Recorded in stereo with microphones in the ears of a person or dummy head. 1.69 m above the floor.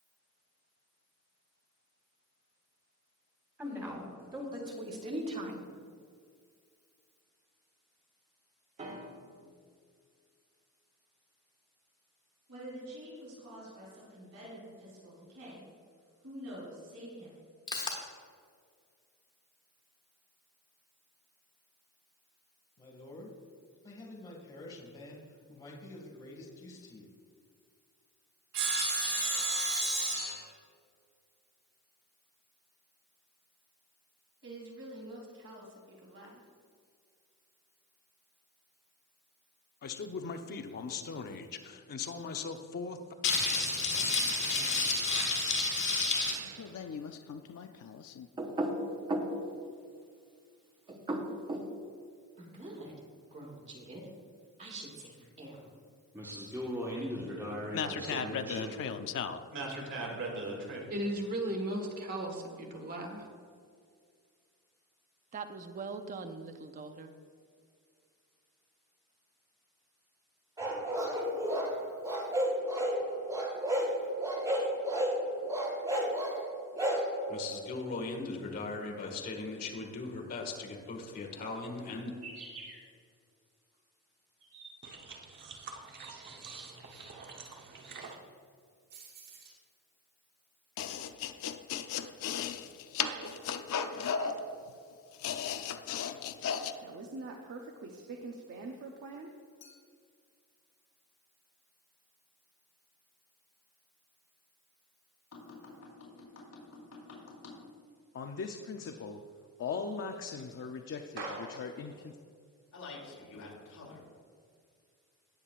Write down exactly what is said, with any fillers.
Come now, don't let's waste any time. Whether the change was caused by something better than physical decay, who knows? Save him. My lord, I have in my parish a man who might be of the greatest use to you. It is really most callous of you to laugh. I stood with my feet upon the Stone Age and saw myself forth. Well, then you must come to my palace and. Master Tad read the trail himself. Master Tad read the trail. It is really most callous of you to laugh. That was well done, little daughter. Missus Gilroy ended her diary by stating that she would do her best to get both the Italian and... On this principle, all maxims are rejected which are inconsistent. I like you, you have color.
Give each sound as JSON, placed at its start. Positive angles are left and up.
{"t": 3.6, "sound": "a woman speaking", "side_deg": -10, "distance_m": 2.0}
{"t": 8.8, "sound": "a piano", "side_deg": -30, "distance_m": 1.2}
{"t": 12.5, "sound": "a woman speaking", "side_deg": -85, "distance_m": 4.0}
{"t": 17.7, "sound": "a pop", "side_deg": 30, "distance_m": 1.5}
{"t": 22.8, "sound": "a man speaking", "side_deg": 15, "distance_m": 2.0}
{"t": 28.5, "sound": "sawing", "side_deg": -80, "distance_m": 2.5}
{"t": 34.4, "sound": "a woman speaking", "side_deg": -60, "distance_m": 3.0}
{"t": 39.8, "sound": "a man speaking", "side_deg": 55, "distance_m": 0.7}
{"t": 43.2, "sound": "crumpling", "side_deg": 55, "distance_m": 1.5}
{"t": 46.4, "sound": "a man speaking", "side_deg": 80, "distance_m": 0.5}
{"t": 48.4, "sound": "knocking", "side_deg": -20, "distance_m": 1.0}
{"t": 52.4, "sound": "a woman speaking", "side_deg": -35, "distance_m": 1.9}
{"t": 56.1, "sound": "a man speaking", "side_deg": -15, "distance_m": 1.3}
{"t": 57.7, "sound": "a man speaking", "side_deg": 65, "distance_m": 0.6}
{"t": 59.5, "sound": "a man speaking", "side_deg": -65, "distance_m": 2.5}
{"t": 60.9, "sound": "a woman speaking", "side_deg": -50, "distance_m": 1.5}
{"t": 65.3, "sound": "a woman speaking", "side_deg": -40, "distance_m": 0.7}
{"t": 70.6, "sound": "a dog barking", "side_deg": -20, "distance_m": 2.5}
{"t": 77.3, "sound": "a man speaking", "side_deg": 40, "distance_m": 1.8}
{"t": 82.2, "sound": "a bird", "side_deg": -60, "distance_m": 2.5}
{"t": 84.8, "sound": "chewing", "side_deg": -50, "distance_m": 0.9}
{"t": 88.9, "sound": "keys jangling", "side_deg": -45, "distance_m": 3.0}
{"t": 90.8, "sound": "chopping", "side_deg": 70, "distance_m": 0.6}
{"t": 96.8, "sound": "a woman speaking", "side_deg": -50, "distance_m": 0.7}
{"t": 99.6, "sound": "a clink", "side_deg": 40, "distance_m": 3.0}
{"t": 105.3, "sound": "tapping", "side_deg": 80, "distance_m": 4.0}
{"t": 108.2, "sound": "a man speaking", "side_deg": 60, "distance_m": 0.5}
{"t": 111.2, "sound": "a gunshot", "side_deg": -55, "distance_m": 3.0}
{"t": 112.7, "sound": "a man speaking", "side_deg": 75, "distance_m": 3.5}